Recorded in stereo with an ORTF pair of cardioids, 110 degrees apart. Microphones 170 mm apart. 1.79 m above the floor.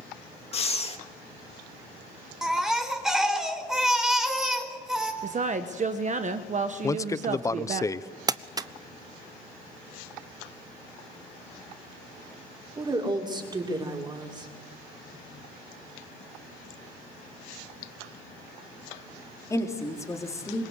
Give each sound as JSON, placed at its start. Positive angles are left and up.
{"t": 0.5, "sound": "breathing", "azimuth_deg": 40, "distance_m": 2.0}
{"t": 2.4, "sound": "a baby crying", "azimuth_deg": -5, "distance_m": 4.0}
{"t": 5.2, "sound": "a woman speaking", "azimuth_deg": -50, "distance_m": 1.4}
{"t": 6.8, "sound": "a man speaking", "azimuth_deg": 20, "distance_m": 1.0}
{"t": 8.3, "sound": "crumpling", "azimuth_deg": -25, "distance_m": 0.8}
{"t": 12.8, "sound": "a woman speaking", "azimuth_deg": -25, "distance_m": 6.5}
{"t": 19.5, "sound": "a woman speaking", "azimuth_deg": 20, "distance_m": 4.0}